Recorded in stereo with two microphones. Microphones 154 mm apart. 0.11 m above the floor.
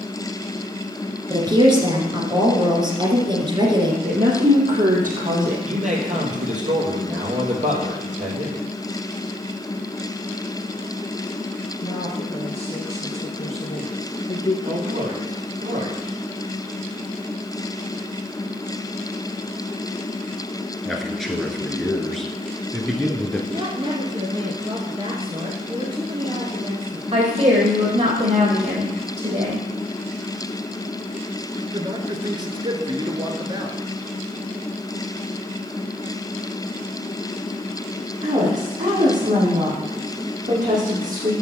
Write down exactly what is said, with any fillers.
It appears that, of all worlds, everything is regulated. Yet nothing occurred to cause it. You may come to the storeroom now, or the butler, Teddy. Now, for God's sake, since the person is the Duke of Lord. Lord. After two or three years, they begin to dip. Not never to have made a job of that sort. There were too many arguments. I fear you have not been out again today. The doctor thinks it's good for you to walk about. Alice, Alice, Lenlock, protested the sweet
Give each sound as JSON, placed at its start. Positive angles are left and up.
{"t": 1.3, "sound": "a woman speaking", "side_deg": -30, "distance_m": 1.9}
{"t": 4.0, "sound": "a woman speaking", "side_deg": -60, "distance_m": 3.0}
{"t": 5.7, "sound": "a man speaking", "side_deg": -55, "distance_m": 3.0}
{"t": 11.8, "sound": "a woman speaking", "side_deg": 40, "distance_m": 3.0}
{"t": 14.7, "sound": "a man speaking", "side_deg": -65, "distance_m": 3.0}
{"t": 20.9, "sound": "a man speaking", "side_deg": 0, "distance_m": 1.5}
{"t": 23.5, "sound": "a woman speaking", "side_deg": -35, "distance_m": 1.5}
{"t": 27.1, "sound": "a woman speaking", "side_deg": -40, "distance_m": 4.0}
{"t": 31.7, "sound": "a man speaking", "side_deg": -30, "distance_m": 1.2}
{"t": 38.2, "sound": "a woman speaking", "side_deg": -55, "distance_m": 5.0}